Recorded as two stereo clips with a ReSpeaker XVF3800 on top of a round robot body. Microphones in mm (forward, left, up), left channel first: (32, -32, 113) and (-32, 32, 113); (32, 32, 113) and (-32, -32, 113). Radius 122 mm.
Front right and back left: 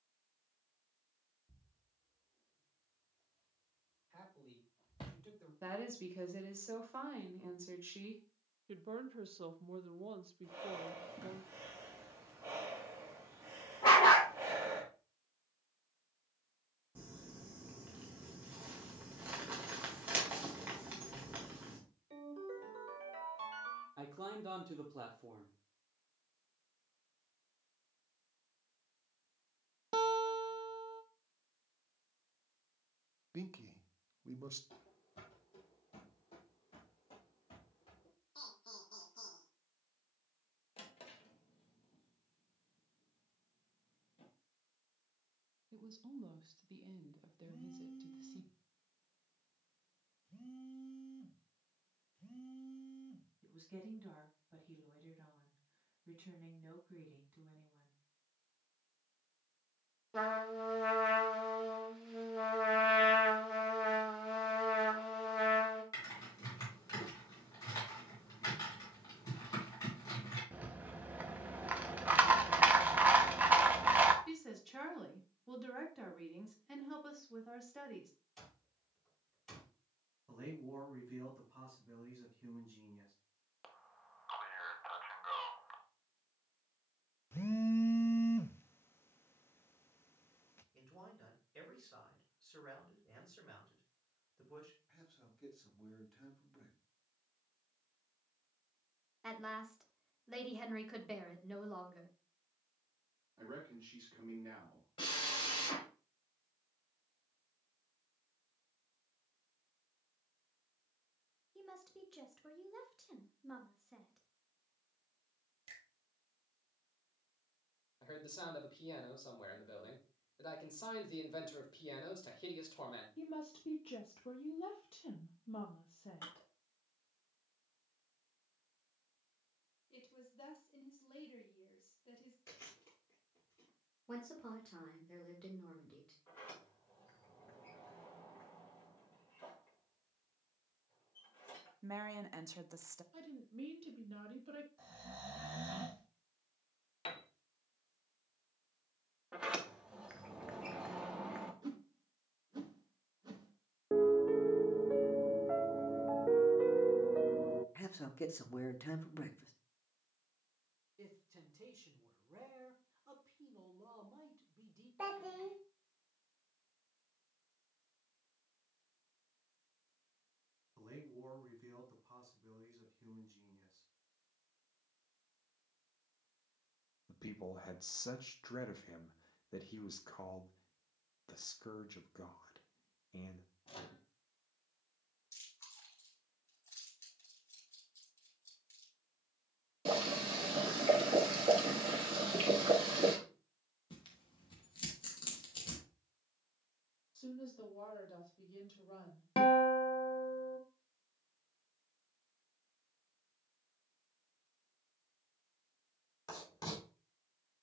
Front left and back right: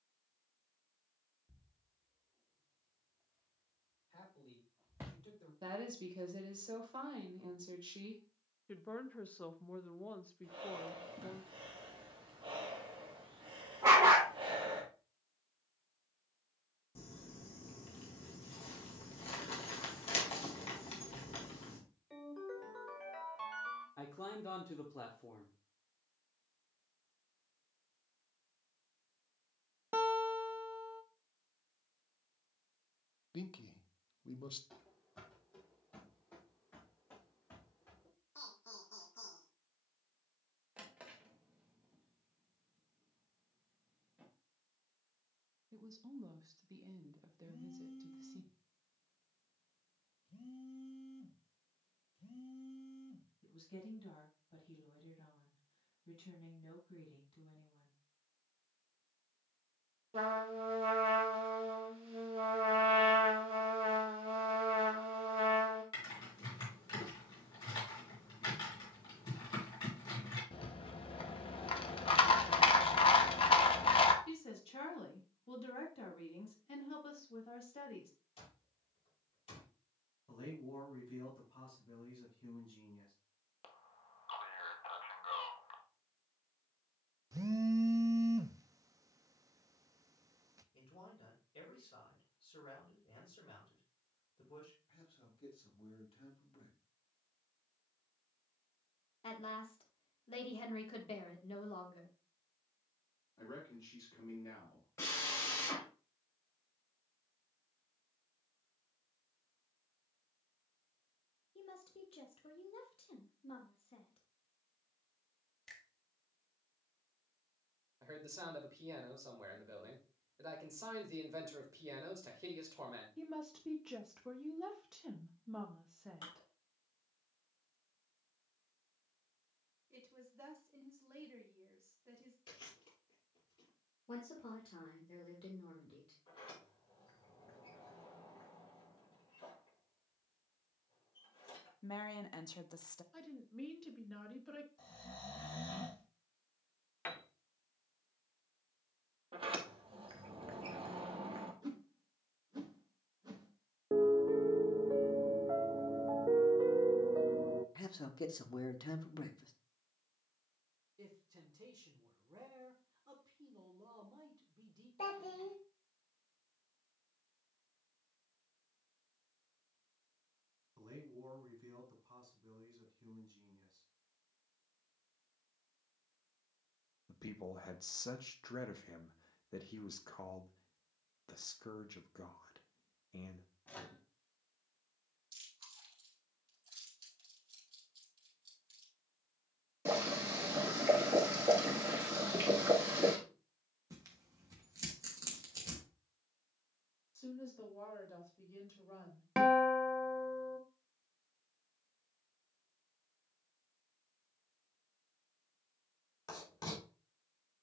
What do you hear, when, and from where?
1.5 s a thud: 75° right, 0.7 m
4.1 s a man speaking: 50° left, 5 m
5.6 s a woman speaking: 165° right, 1.9 m
8.7 s a woman speaking: 120° left, 0.6 m
10.4 s breathing: 165° right, 1.5 m
13.8 s a dog barking: 85° right, 2.5 m
16.9 s crumpling: 60° left, 1.7 m
22.1 s a ringtone: 135° left, 1.8 m
24.0 s a man speaking: 95° left, 1.1 m
29.9 s a guitar: 160° left, 0.8 m
33.3 s a man speaking: 75° left, 0.7 m
34.7 s running footsteps: 40° right, 1.7 m; by 38.1 s 15° right, 3 m
38.4 s laughter: 20° right, 1.7 m
40.8 s a drawer: 60° right, 1.0 m
45.7 s a woman speaking: 175° left, 1.0 m
47.4 s a phone buzzing: 30° left, 1.1 m
53.4 s a woman speaking: 60° left, 4.5 m
60.1 s a trumpet: 140° right, 1.3 m
65.9 s typing on a keyboard: 5° left, 3 m
70.5 s a rattle: 60° left, 0.9 m
74.3 s a woman speaking: 45° left, 2 m
78.4 s an alarm clock: 40° left, 5 m
80.3 s a man speaking: 65° left, 4 m
83.6 s a man speaking: 45° left, 0.8 m
87.3 s a phone buzzing: 100° right, 0.6 m
90.7 s a man speaking: 35° left, 5 m
94.9 s a man speaking: 40° left, 4 m
99.2 s a woman speaking: 50° left, 1.7 m
103.4 s a man speaking: 75° left, 2 m
105.0 s a drill: 15° right, 3.5 m
111.5 s a woman speaking: 45° left, 1.0 m
115.7 s a finger snap: 130° left, 1.5 m
118.0 s a man speaking: 80° right, 2 m
123.2 s a woman speaking: 50° right, 0.7 m
126.2 s dishes clattering: 20° left, 3 m
129.9 s a woman speaking: 70° right, 2 m
132.5 s chewing: 15° left, 5 m
134.1 s a woman speaking: 35° left, 1.9 m
136.3 s a sliding door: 20° left, 4.5 m
141.8 s a woman speaking: 80° left, 0.7 m
143.1 s a woman speaking: 130° left, 1.3 m
144.8 s snoring: 65° left, 3 m
147.1 s a piano: 25° right, 0.8 m
149.3 s a sliding door: 145° right, 1.1 m
151.6 s a whoosh: straight behind, 1.2 m
153.9 s a piano: 155° right, 0.6 m
157.8 s a man speaking: 15° left, 1.0 m
161.0 s a man speaking: 175° right, 1.4 m
165.0 s a child speaking: 60° left, 0.6 m
170.8 s a man speaking: 170° right, 3 m
177.1 s a man speaking: straight ahead, 0.6 m
183.7 s a microwave: 25° right, 1.3 m
185.3 s chewing: 105° right, 2.5 m
189.8 s boiling: 160° left, 1.6 m
193.9 s tearing paper: 80° right, 1.3 m
197.2 s a woman speaking: 15° right, 2.5 m
199.4 s a guitar: 55° right, 0.9 m
206.3 s writing: straight ahead, 4 m